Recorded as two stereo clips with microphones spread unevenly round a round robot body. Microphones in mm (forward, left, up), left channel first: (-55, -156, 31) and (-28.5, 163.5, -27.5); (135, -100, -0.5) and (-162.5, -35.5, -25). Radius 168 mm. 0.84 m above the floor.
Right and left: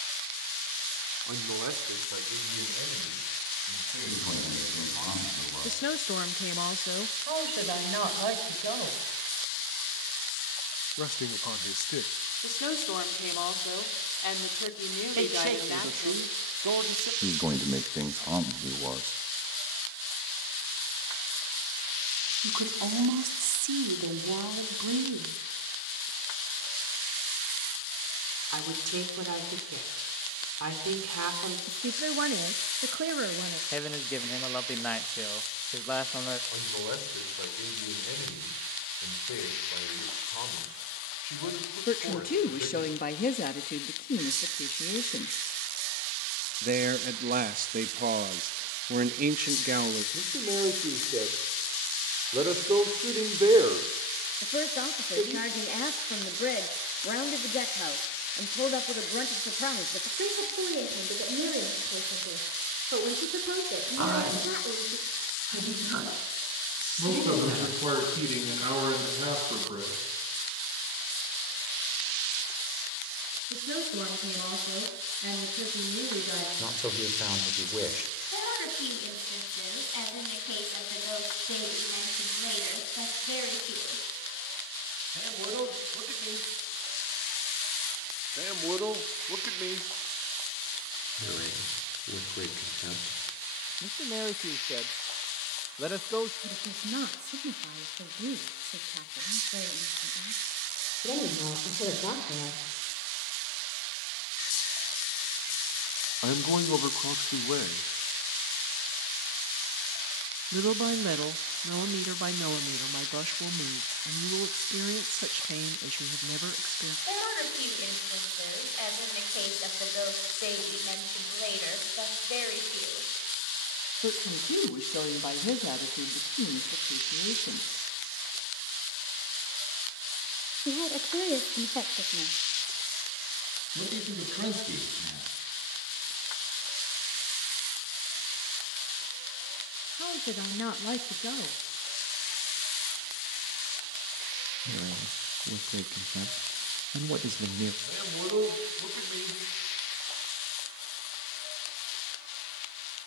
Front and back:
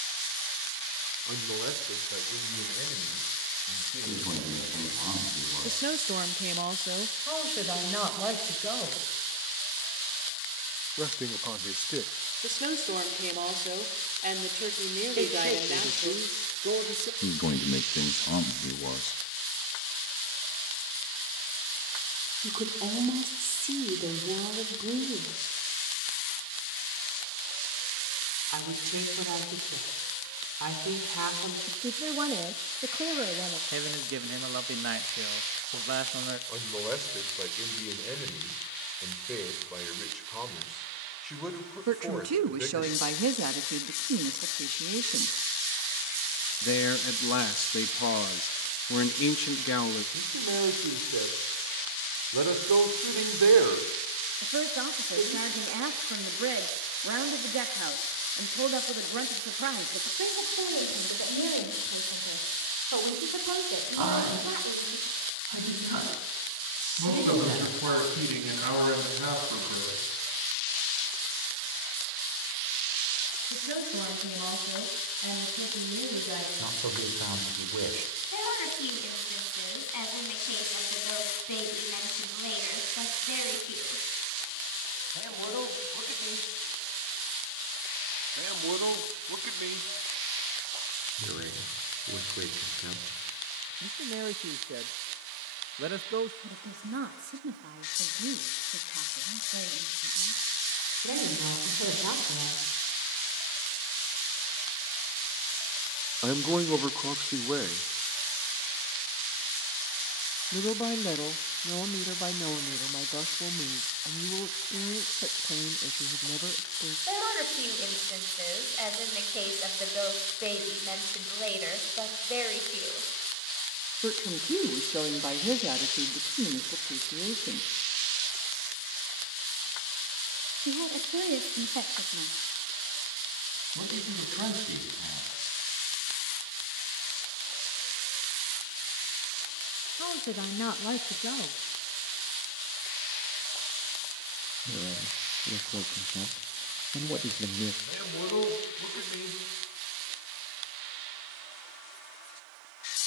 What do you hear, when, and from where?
1.3 s a man speaking: 120° left, 1.6 m; by 5.1 s 100° left, 4.5 m
4.1 s a man speaking: 115° right, 8 m
5.6 s a woman speaking: 150° right, 0.7 m
7.3 s a woman speaking: 80° left, 3.5 m
11.0 s a man speaking: 110° right, 0.7 m
12.4 s a woman speaking: 130° right, 2.5 m
15.1 s a man speaking: 105° left, 1.5 m
17.2 s a man speaking: 20° left, 0.6 m
22.4 s a woman speaking: 95° left, 2.5 m
28.5 s a woman speaking: 125° left, 3 m
31.7 s a woman speaking: 95° left, 0.8 m
33.7 s a man speaking: 170° left, 0.9 m
36.5 s a man speaking: 100° right, 3 m
41.9 s a woman speaking: 160° right, 0.9 m
46.6 s a man speaking: 35° left, 0.6 m
50.1 s a man speaking: 160° left, 2 m
54.4 s a woman speaking: 165° right, 1.6 m
60.2 s a woman speaking: 140° left, 3 m
64.0 s a woman speaking: 135° left, 8.5 m
67.0 s a man speaking: 160° left, 9.5 m
73.5 s a woman speaking: 140° left, 8.5 m
76.6 s a man speaking: 170° left, 3 m
78.3 s a woman speaking: 40° right, 6.5 m
85.1 s a man speaking: 25° left, 6.5 m
88.3 s a man speaking: 165° left, 1.6 m
91.2 s a man speaking: 155° right, 2.5 m
93.8 s a man speaking: 165° left, 0.5 m
96.4 s a woman speaking: 130° left, 1.5 m
101.0 s a woman speaking: 170° right, 3 m
106.2 s a man speaking: 110° right, 1.0 m
110.5 s a woman speaking: 70° left, 0.6 m
117.1 s a woman speaking: 110° right, 5.5 m
124.0 s a woman speaking: 110° right, 1.6 m
130.6 s a woman speaking: 175° left, 1.6 m
133.8 s a man speaking: 145° left, 5.5 m
140.0 s a woman speaking: 40° right, 1.0 m
144.7 s a man speaking: 75° left, 0.6 m
147.8 s a man speaking: 35° left, 5 m